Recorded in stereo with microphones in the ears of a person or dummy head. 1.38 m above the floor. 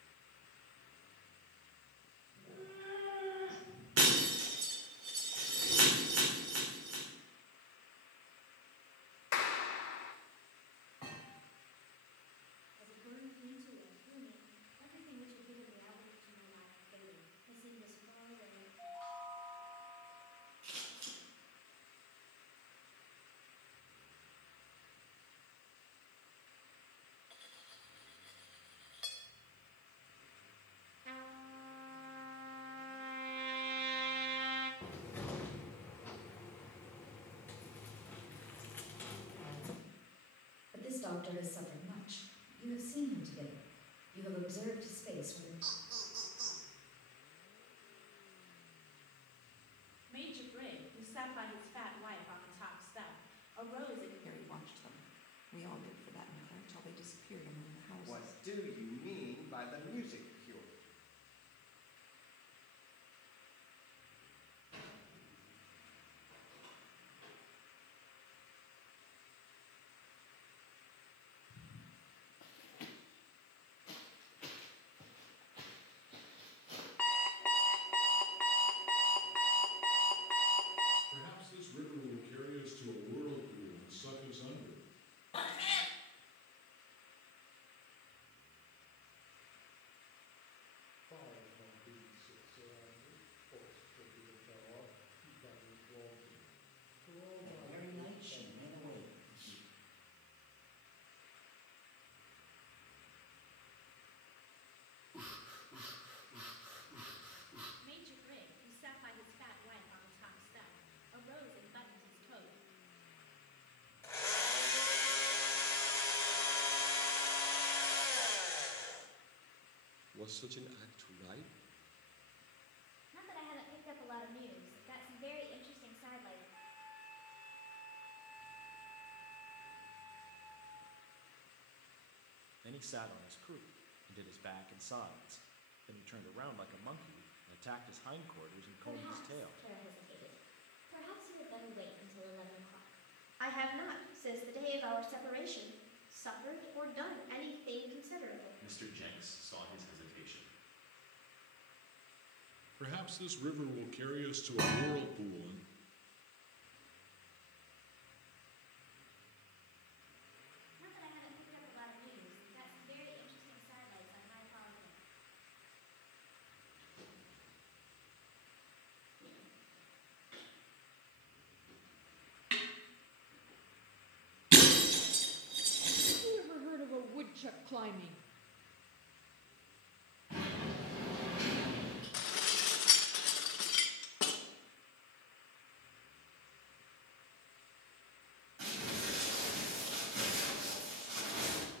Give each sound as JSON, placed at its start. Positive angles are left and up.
{"t": 2.3, "sound": "a cat meowing", "side_deg": -55, "distance_m": 5.5}
{"t": 4.0, "sound": "breaking glass", "side_deg": -70, "distance_m": 3.0}
{"t": 9.3, "sound": "a clap", "side_deg": 55, "distance_m": 1.2}
{"t": 11.0, "sound": "a thud", "side_deg": -40, "distance_m": 3.5}
{"t": 12.8, "sound": "a woman speaking", "side_deg": -70, "distance_m": 3.5}
{"t": 18.8, "sound": "a chime", "side_deg": -20, "distance_m": 4.0}
{"t": 20.6, "sound": "scissors", "side_deg": -75, "distance_m": 4.0}
{"t": 27.3, "sound": "cutlery clinking", "side_deg": -5, "distance_m": 1.2}
{"t": 31.1, "sound": "a trumpet", "side_deg": -35, "distance_m": 1.5}
{"t": 34.8, "sound": "a cupboard door", "side_deg": 5, "distance_m": 0.7}
{"t": 40.7, "sound": "a woman speaking", "side_deg": -15, "distance_m": 4.5}
{"t": 45.6, "sound": "laughter", "side_deg": -35, "distance_m": 2.5}
{"t": 50.1, "sound": "a woman speaking", "side_deg": -20, "distance_m": 4.0}
{"t": 54.2, "sound": "a woman speaking", "side_deg": 15, "distance_m": 1.2}
{"t": 58.0, "sound": "a man speaking", "side_deg": 10, "distance_m": 2.5}
{"t": 64.7, "sound": "a sliding door", "side_deg": -30, "distance_m": 4.5}
{"t": 71.5, "sound": "footsteps", "side_deg": 55, "distance_m": 2.5}
{"t": 77.0, "sound": "an alarm clock", "side_deg": 5, "distance_m": 0.6}
{"t": 81.1, "sound": "a man speaking", "side_deg": -25, "distance_m": 5.0}
{"t": 85.3, "sound": "a cat meowing", "side_deg": 30, "distance_m": 1.0}
{"t": 91.1, "sound": "a man speaking", "side_deg": 10, "distance_m": 2.5}
{"t": 97.4, "sound": "a man speaking", "side_deg": -50, "distance_m": 2.5}
{"t": 99.3, "sound": "whispering", "side_deg": -25, "distance_m": 6.0}
{"t": 105.1, "sound": "breathing", "side_deg": -10, "distance_m": 1.4}
{"t": 107.8, "sound": "a woman speaking", "side_deg": -60, "distance_m": 2.5}
{"t": 114.0, "sound": "a blender", "side_deg": 10, "distance_m": 1.6}
{"t": 120.1, "sound": "a man speaking", "side_deg": -20, "distance_m": 0.8}
{"t": 123.1, "sound": "a woman speaking", "side_deg": -10, "distance_m": 2.5}
{"t": 126.5, "sound": "a flute", "side_deg": -15, "distance_m": 4.5}
{"t": 132.6, "sound": "a man speaking", "side_deg": -55, "distance_m": 0.7}
{"t": 138.8, "sound": "a woman speaking", "side_deg": -65, "distance_m": 4.0}
{"t": 143.4, "sound": "a woman speaking", "side_deg": -85, "distance_m": 2.5}
{"t": 148.6, "sound": "a man speaking", "side_deg": -65, "distance_m": 3.0}
{"t": 152.8, "sound": "a man speaking", "side_deg": -50, "distance_m": 1.0}
{"t": 154.6, "sound": "a thud", "side_deg": -60, "distance_m": 5.0}
{"t": 160.8, "sound": "a woman speaking", "side_deg": -60, "distance_m": 4.0}
{"t": 166.8, "sound": "a drawer", "side_deg": -55, "distance_m": 5.5}
{"t": 172.5, "sound": "a snare drum", "side_deg": -35, "distance_m": 1.5}
{"t": 174.5, "sound": "breaking glass", "side_deg": -40, "distance_m": 4.0}
{"t": 176.2, "sound": "a woman speaking", "side_deg": -40, "distance_m": 0.5}
{"t": 180.3, "sound": "a sliding door", "side_deg": -45, "distance_m": 5.5}
{"t": 182.1, "sound": "dishes clattering", "side_deg": 60, "distance_m": 1.0}
{"t": 188.6, "sound": "crumpling", "side_deg": -80, "distance_m": 6.5}